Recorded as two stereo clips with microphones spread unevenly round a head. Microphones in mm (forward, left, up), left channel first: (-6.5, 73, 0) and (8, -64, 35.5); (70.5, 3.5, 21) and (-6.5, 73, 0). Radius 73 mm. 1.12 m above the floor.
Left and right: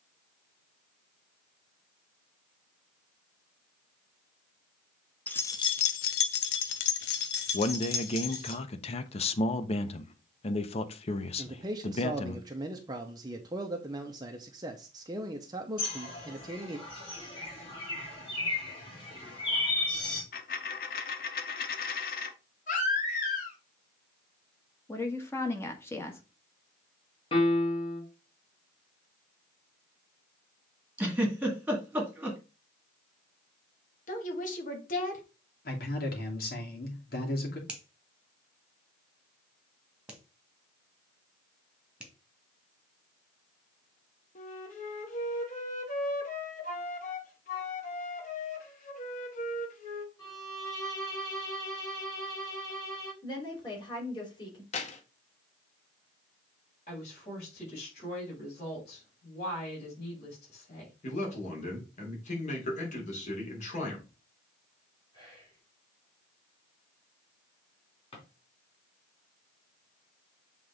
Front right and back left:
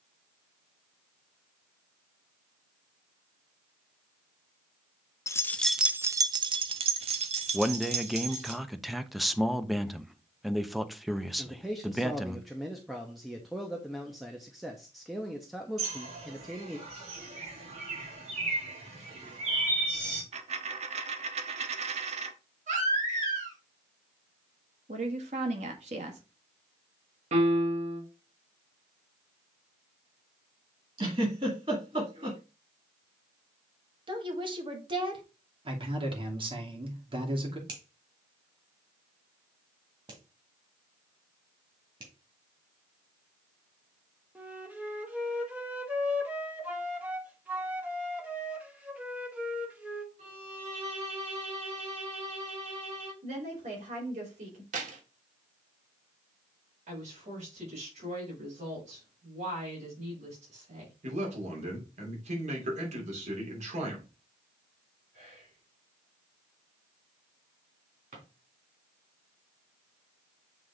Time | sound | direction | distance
5.3 | keys jangling | 10° left | 0.6 m
7.5 | a man speaking | 50° left | 0.8 m
11.4 | a man speaking | 150° right | 0.8 m
15.8 | a bird | 145° left | 3 m
20.3 | a dropped coin | 125° left | 0.8 m
22.7 | a baby crying | 135° left | 4 m
24.9 | a woman speaking | 165° left | 1.4 m
27.3 | a piano | 145° left | 2.5 m
31.0 | a giggle | 165° right | 1.6 m
34.1 | a woman speaking | 105° left | 1.9 m
35.6 | a man speaking | 105° left | 2.5 m
37.7 | a finger snap | 170° right | 1.8 m
44.4 | a flute | 60° left | 1.6 m
50.2 | a violin | 160° left | 4.5 m
53.2 | a woman speaking | 155° left | 4 m
54.7 | keys jangling | 140° left | 1.1 m
56.9 | a woman speaking | 145° left | 5 m
61.0 | a man speaking | 135° left | 3 m
65.1 | whispering | 155° left | 6 m
68.1 | a drawer | 150° left | 3 m